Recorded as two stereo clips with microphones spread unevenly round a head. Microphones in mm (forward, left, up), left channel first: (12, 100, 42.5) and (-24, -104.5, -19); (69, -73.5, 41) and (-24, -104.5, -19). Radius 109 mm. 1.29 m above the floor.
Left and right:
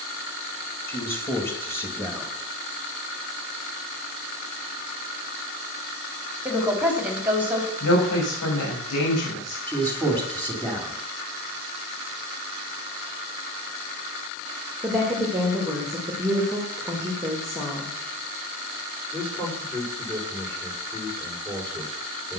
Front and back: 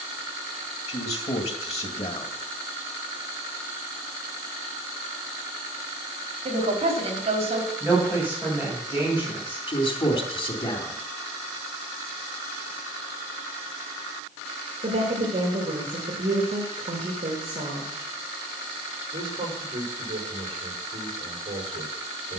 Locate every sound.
0.9 s a man speaking: straight ahead, 2 m
6.5 s a woman speaking: straight behind, 3.5 m
7.8 s a woman speaking: 90° left, 6 m
9.7 s a man speaking: straight ahead, 3 m
14.8 s a woman speaking: 175° left, 2.5 m
19.1 s a man speaking: 160° left, 5.5 m